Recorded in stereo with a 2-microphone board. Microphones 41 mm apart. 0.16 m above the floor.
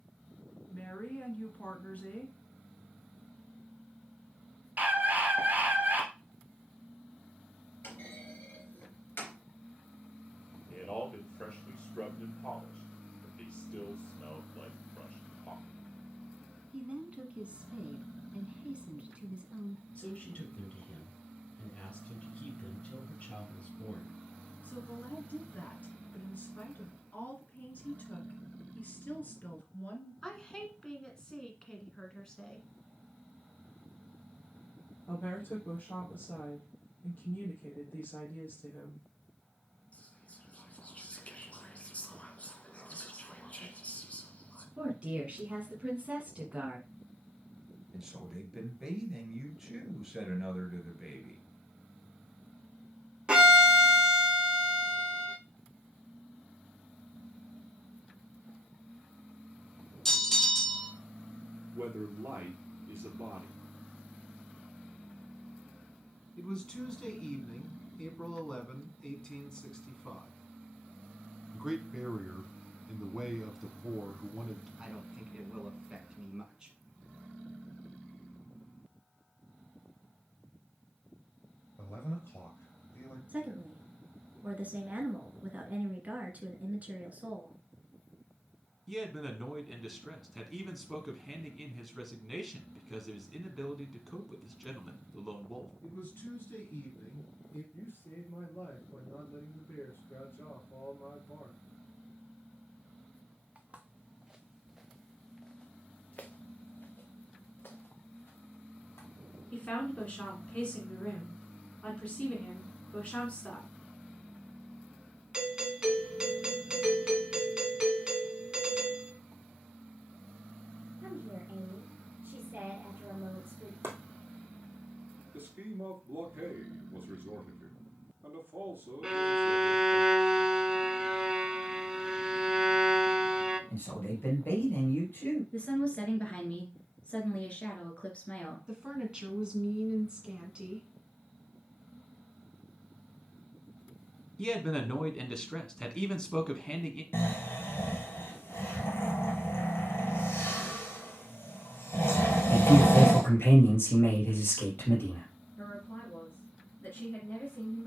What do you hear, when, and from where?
0.7 s a woman speaking: 40° left (ahead or behind), 1.6 m
4.8 s a scream: 45° right (ahead or behind), 2.5 m
7.8 s a clunk: 60° left (ahead or behind), 3 m
10.7 s a man speaking: 25° left (ahead or behind), 3 m
16.7 s a woman speaking: 30° right (ahead or behind), 1.2 m
19.9 s a man speaking: 30° left (ahead or behind), 3.5 m
24.6 s a woman speaking: 40° left (ahead or behind), 2.5 m
30.2 s a woman speaking: 20° left (ahead or behind), 1.4 m
35.1 s a woman speaking: 50° left (ahead or behind), 2.5 m
39.9 s whispering: 35° left (ahead or behind), 1.5 m
44.8 s a woman speaking: 25° right (ahead or behind), 1.6 m
47.9 s a man speaking: 10° right (ahead or behind), 2.5 m
53.3 s a violin: 25° right (ahead or behind), 1.5 m
60.0 s a bell: 10° left (ahead or behind), 1.2 m
61.8 s a man speaking: 65° right (ahead or behind), 2.5 m
66.4 s a man speaking: 20° left (ahead or behind), 1.5 m
71.5 s a man speaking: 10° right (ahead or behind), 1.4 m
74.8 s a man speaking: 20° right (ahead or behind), 1.7 m
81.8 s a man speaking: 70° left (ahead or behind), 3.5 m
83.3 s a woman speaking: 40° right (ahead or behind), 1.8 m
88.9 s a man speaking: centre (ahead or behind), 1.4 m
95.8 s a man speaking: 55° left (ahead or behind), 3 m
97.7 s a man speaking: 60° left (ahead or behind), 2.5 m
103.5 s footsteps: 35° right (ahead or behind), 1.5 m; by 109.1 s 75° left (ahead or behind), 2.5 m
109.5 s a woman speaking: 30° left (ahead or behind), 2 m
115.3 s a doorbell: 20° right (ahead or behind), 2.0 m
121.0 s a woman speaking: 55° right (ahead or behind), 2.5 m
123.8 s chopping: 75° right (ahead or behind), 2 m
125.3 s a man speaking: 55° right (ahead or behind), 2.5 m
129.0 s a violin: 20° right (ahead or behind), 0.7 m
133.7 s a man speaking: 55° left (ahead or behind), 3 m
135.5 s a woman speaking: 30° left (ahead or behind), 2 m
138.7 s a woman speaking: 20° right (ahead or behind), 1.9 m
144.4 s a man speaking: 20° left (ahead or behind), 1.2 m
147.1 s snoring: 75° left (ahead or behind), 1.5 m
152.5 s a man speaking: 65° left (ahead or behind), 3 m
155.6 s a woman speaking: 55° left (ahead or behind), 2.5 m